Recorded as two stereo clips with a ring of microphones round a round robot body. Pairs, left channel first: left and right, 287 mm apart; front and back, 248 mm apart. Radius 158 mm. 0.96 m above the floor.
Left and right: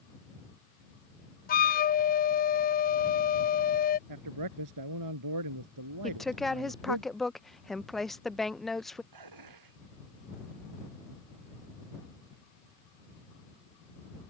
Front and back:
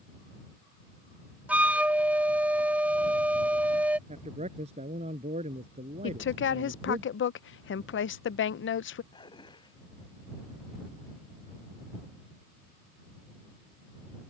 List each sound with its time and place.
1.5 s a flute: 100° left
4.1 s a man speaking: 110° right
6.0 s a woman speaking: straight ahead
9.1 s dishes clattering: 75° right